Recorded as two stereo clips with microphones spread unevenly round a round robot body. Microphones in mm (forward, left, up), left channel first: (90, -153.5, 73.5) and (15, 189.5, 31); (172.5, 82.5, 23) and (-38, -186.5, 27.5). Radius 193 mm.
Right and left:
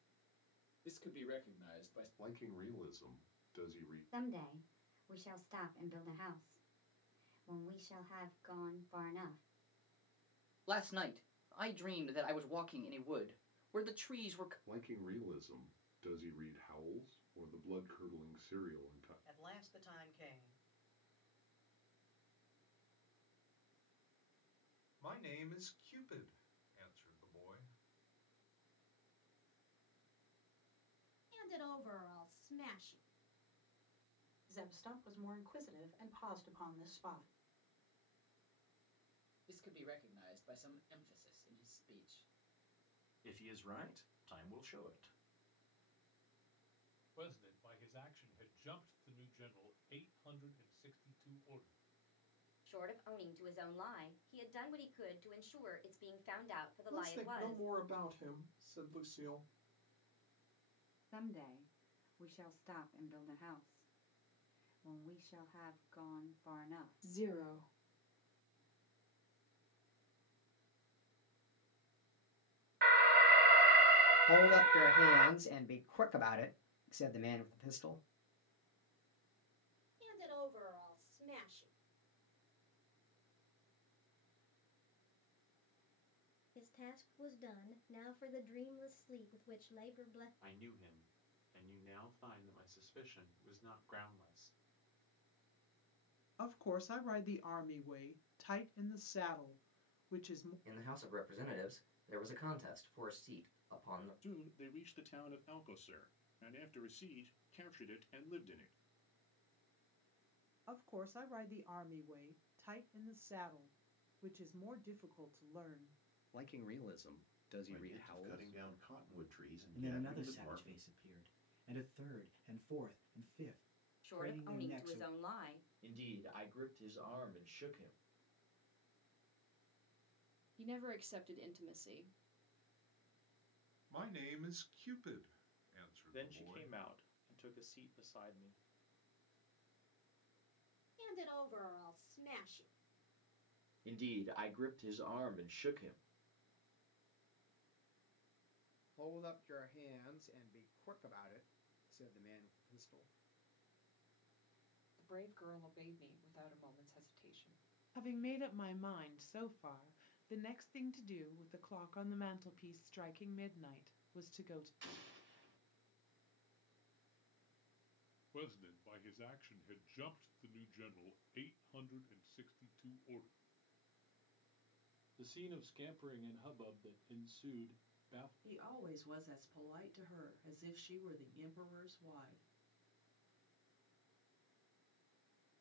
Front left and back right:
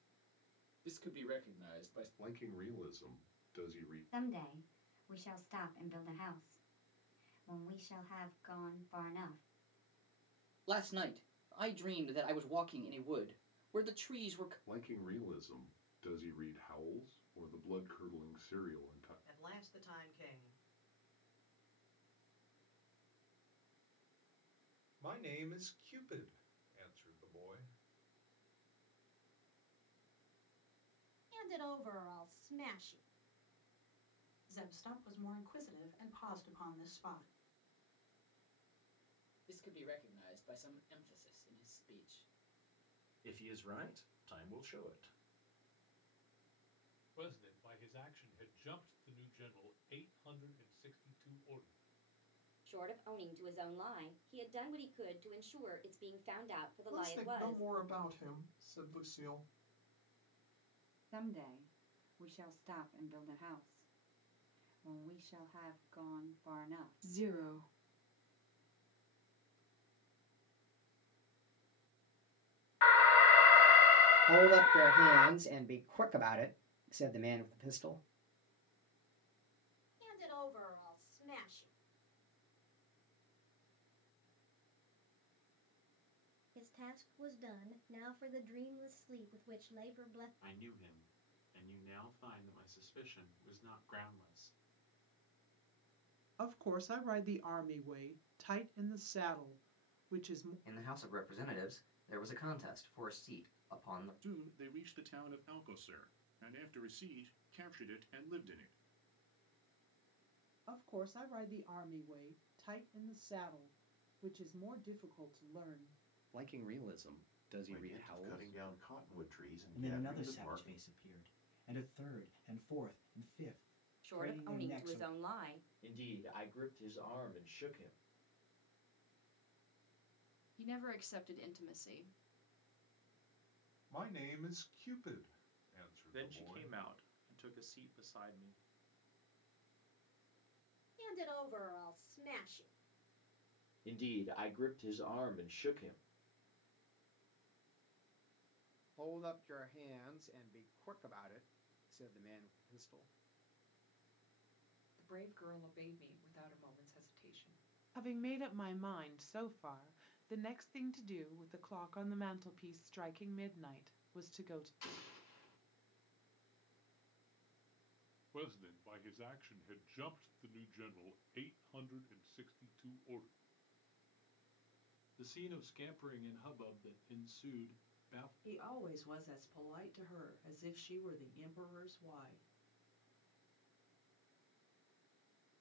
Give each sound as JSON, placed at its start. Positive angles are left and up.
{"t": 0.8, "sound": "a man speaking", "azimuth_deg": -165, "distance_m": 0.9}
{"t": 2.2, "sound": "a man speaking", "azimuth_deg": 5, "distance_m": 1.5}
{"t": 4.1, "sound": "a woman speaking", "azimuth_deg": 25, "distance_m": 2.5}
{"t": 10.7, "sound": "a man speaking", "azimuth_deg": 175, "distance_m": 0.8}
{"t": 14.7, "sound": "a man speaking", "azimuth_deg": 60, "distance_m": 1.0}
{"t": 19.2, "sound": "a man speaking", "azimuth_deg": 15, "distance_m": 3.0}
{"t": 25.0, "sound": "a man speaking", "azimuth_deg": -65, "distance_m": 1.8}
{"t": 31.3, "sound": "a woman speaking", "azimuth_deg": -130, "distance_m": 1.1}
{"t": 34.5, "sound": "a woman speaking", "azimuth_deg": 20, "distance_m": 3.0}
{"t": 39.5, "sound": "a man speaking", "azimuth_deg": 80, "distance_m": 1.3}
{"t": 43.2, "sound": "a man speaking", "azimuth_deg": 170, "distance_m": 1.3}
{"t": 47.2, "sound": "a man speaking", "azimuth_deg": 5, "distance_m": 2.5}
{"t": 52.7, "sound": "a woman speaking", "azimuth_deg": -55, "distance_m": 1.4}
{"t": 56.9, "sound": "a woman speaking", "azimuth_deg": 55, "distance_m": 3.0}
{"t": 61.1, "sound": "a woman speaking", "azimuth_deg": -170, "distance_m": 0.8}
{"t": 67.0, "sound": "a woman speaking", "azimuth_deg": -160, "distance_m": 0.9}
{"t": 72.8, "sound": "an alarm", "azimuth_deg": 40, "distance_m": 2.0}
{"t": 74.3, "sound": "a man speaking", "azimuth_deg": -75, "distance_m": 0.7}
{"t": 80.0, "sound": "a woman speaking", "azimuth_deg": 30, "distance_m": 3.0}
{"t": 86.5, "sound": "a woman speaking", "azimuth_deg": -120, "distance_m": 0.7}
{"t": 90.4, "sound": "a man speaking", "azimuth_deg": 20, "distance_m": 2.0}
{"t": 96.4, "sound": "a woman speaking", "azimuth_deg": -115, "distance_m": 0.7}
{"t": 100.7, "sound": "a man speaking", "azimuth_deg": 55, "distance_m": 2.5}
{"t": 104.2, "sound": "a man speaking", "azimuth_deg": -145, "distance_m": 0.7}
{"t": 110.7, "sound": "a woman speaking", "azimuth_deg": 165, "distance_m": 0.7}
{"t": 116.3, "sound": "a man speaking", "azimuth_deg": -115, "distance_m": 0.6}
{"t": 117.7, "sound": "a man speaking", "azimuth_deg": 55, "distance_m": 1.6}
{"t": 119.7, "sound": "a man speaking", "azimuth_deg": 60, "distance_m": 2.5}
{"t": 124.0, "sound": "a woman speaking", "azimuth_deg": -115, "distance_m": 0.9}
{"t": 125.8, "sound": "a man speaking", "azimuth_deg": 90, "distance_m": 1.2}
{"t": 130.6, "sound": "a woman speaking", "azimuth_deg": 40, "distance_m": 0.8}
{"t": 133.9, "sound": "a man speaking", "azimuth_deg": 130, "distance_m": 0.9}
{"t": 136.1, "sound": "a man speaking", "azimuth_deg": -140, "distance_m": 0.7}
{"t": 141.0, "sound": "a woman speaking", "azimuth_deg": -10, "distance_m": 1.8}
{"t": 143.8, "sound": "a man speaking", "azimuth_deg": 110, "distance_m": 0.7}
{"t": 149.0, "sound": "a man speaking", "azimuth_deg": -40, "distance_m": 0.7}
{"t": 155.0, "sound": "a woman speaking", "azimuth_deg": 0, "distance_m": 1.9}
{"t": 157.9, "sound": "a woman speaking", "azimuth_deg": -40, "distance_m": 0.6}
{"t": 164.8, "sound": "an explosion", "azimuth_deg": 55, "distance_m": 1.6}
{"t": 168.3, "sound": "a man speaking", "azimuth_deg": -45, "distance_m": 0.6}
{"t": 175.2, "sound": "a man speaking", "azimuth_deg": 35, "distance_m": 1.0}
{"t": 178.4, "sound": "a woman speaking", "azimuth_deg": 60, "distance_m": 1.7}